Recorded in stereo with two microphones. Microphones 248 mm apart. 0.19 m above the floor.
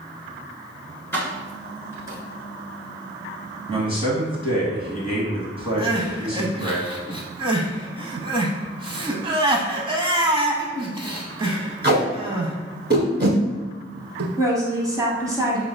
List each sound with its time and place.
1.1 s keys jangling: 10° left (ahead or behind), 1.7 m; by 2.2 s 15° right (ahead or behind), 1.8 m
3.7 s a man speaking: 20° right (ahead or behind), 1.7 m
5.8 s crying: 20° right (ahead or behind), 0.6 m
11.8 s tape being pulled: 40° right (ahead or behind), 1.7 m
14.4 s a woman speaking: 15° right (ahead or behind), 1.1 m